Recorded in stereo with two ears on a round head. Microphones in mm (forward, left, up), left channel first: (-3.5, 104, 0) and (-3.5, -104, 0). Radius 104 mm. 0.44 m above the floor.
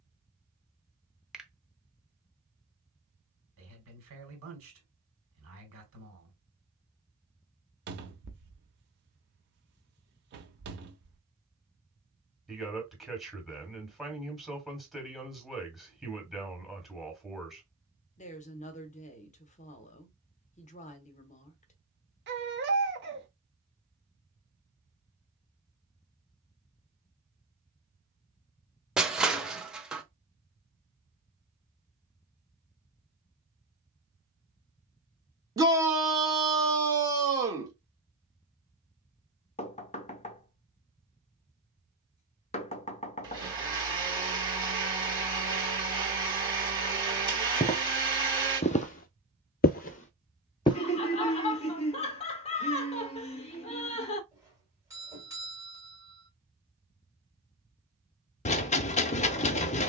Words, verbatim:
They had been fairly bunched, and I got them all. He got up to catch her then, and finding himself unsteady on his legs, he went down onto all fours. There's another day to follow, he dryly remarked. Goal!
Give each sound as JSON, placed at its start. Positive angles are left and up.
{"t": 1.3, "sound": "a finger snap", "side_deg": 0, "distance_m": 0.6}
{"t": 3.6, "sound": "a man speaking", "side_deg": -65, "distance_m": 2.5}
{"t": 7.9, "sound": "a cupboard door", "side_deg": -50, "distance_m": 0.8}
{"t": 12.5, "sound": "a man speaking", "side_deg": 0, "distance_m": 1.5}
{"t": 18.2, "sound": "a woman speaking", "side_deg": 30, "distance_m": 0.9}
{"t": 22.3, "sound": "a baby crying", "side_deg": -50, "distance_m": 1.1}
{"t": 29.0, "sound": "crushing", "side_deg": -5, "distance_m": 0.6}
{"t": 35.6, "sound": "a shout", "side_deg": -15, "distance_m": 1.1}
{"t": 39.6, "sound": "knocking", "side_deg": 30, "distance_m": 0.5}
{"t": 43.2, "sound": "a blender", "side_deg": -15, "distance_m": 3.0}
{"t": 47.6, "sound": "footsteps", "side_deg": 20, "distance_m": 1.3}
{"t": 50.7, "sound": "laughter", "side_deg": 25, "distance_m": 0.8}
{"t": 54.3, "sound": "a doorbell", "side_deg": -15, "distance_m": 3.0}
{"t": 58.5, "sound": "a rattle", "side_deg": 30, "distance_m": 0.5}